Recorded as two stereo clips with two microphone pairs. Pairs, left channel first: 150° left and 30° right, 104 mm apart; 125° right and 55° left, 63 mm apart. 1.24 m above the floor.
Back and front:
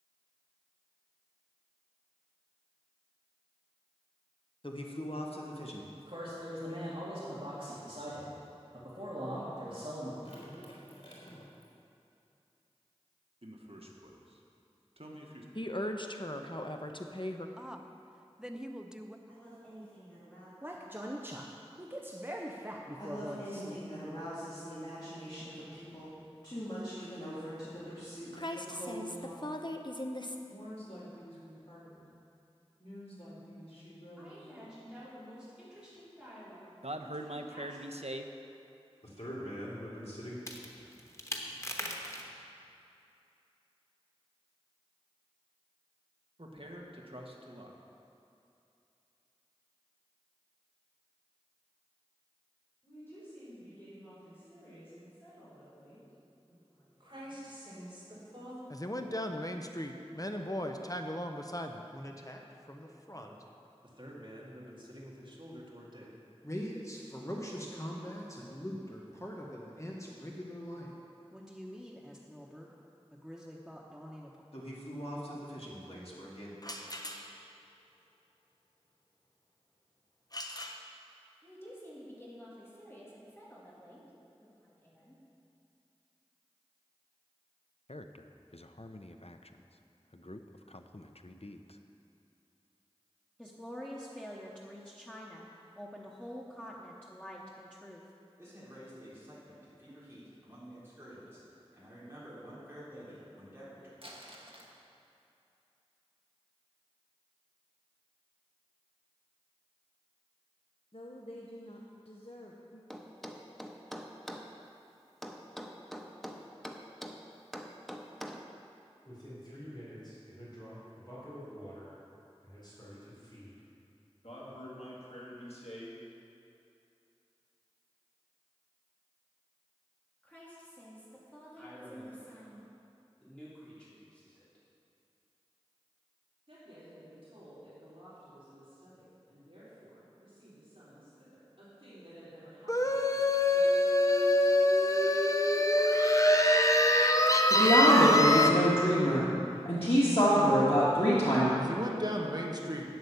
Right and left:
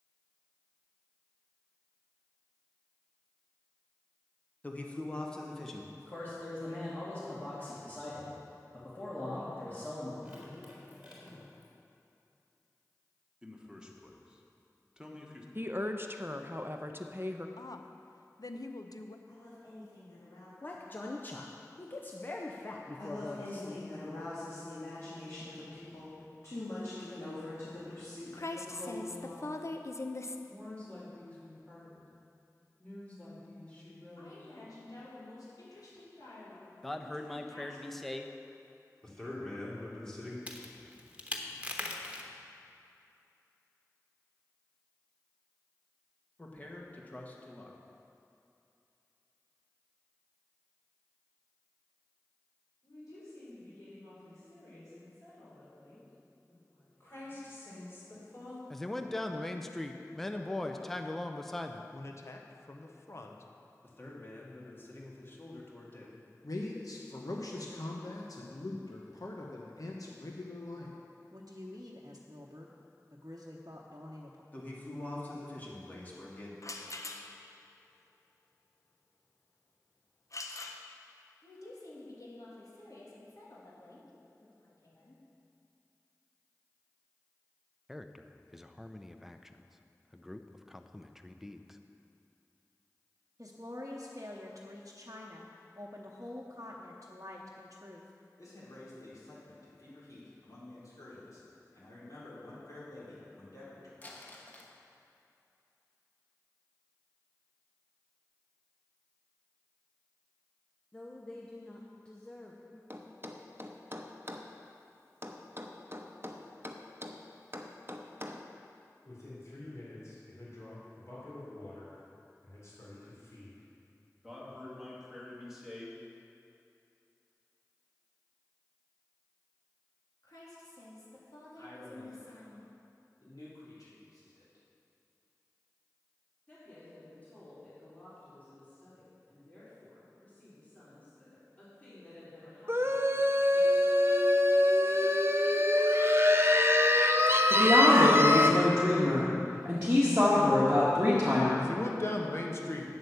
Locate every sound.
4.6 s a man speaking: straight behind, 1.0 m; by 5.8 s 155° left, 1.6 m
6.0 s a man speaking: 60° right, 2 m
10.2 s dripping: 130° left, 3.5 m
13.4 s a man speaking: 20° right, 1.3 m
15.6 s a woman speaking: 110° left, 0.7 m
17.6 s a woman speaking: 110° right, 0.7 m
19.3 s a woman speaking: 130° right, 3 m
20.6 s a man speaking: 85° right, 0.7 m
23.0 s a woman speaking: 160° right, 2.5 m
28.3 s a woman speaking: 165° right, 0.7 m
30.5 s a woman speaking: 170° left, 3.5 m
34.2 s a woman speaking: 110° right, 4 m
36.8 s a man speaking: 35° right, 0.7 m
39.0 s a man speaking: 160° left, 2.5 m
40.5 s a crack: 110° left, 1.0 m
46.4 s a man speaking: 60° right, 1.4 m
52.8 s a woman speaking: 140° right, 4.5 m
57.0 s a woman speaking: 70° right, 4.5 m
58.7 s a man speaking: 155° left, 0.6 m
61.9 s a man speaking: 155° right, 1.0 m
63.8 s a man speaking: 70° right, 1.9 m
66.4 s a man speaking: 145° right, 0.9 m
71.3 s a woman speaking: 60° left, 0.8 m
74.5 s a man speaking: 175° left, 2 m
76.6 s a rattle: 155° right, 0.7 m
81.4 s a woman speaking: 140° right, 2.5 m
87.9 s a man speaking: 140° left, 0.5 m
93.4 s a woman speaking: 70° left, 0.8 m
98.4 s a man speaking: 95° right, 4 m
104.0 s crumpling: 60° right, 1.2 m
110.9 s a woman speaking: 165° left, 0.8 m
112.9 s a thud: 65° left, 0.6 m
119.0 s a man speaking: 160° right, 3.5 m
124.2 s a man speaking: 140° left, 2.5 m
130.2 s a woman speaking: 130° right, 3 m
131.6 s a man speaking: 130° right, 3.5 m
136.5 s a woman speaking: 60° right, 3.5 m
142.7 s a scream: 100° left, 0.7 m
147.5 s a woman speaking: 120° left, 1.8 m
151.6 s a man speaking: 80° right, 1.2 m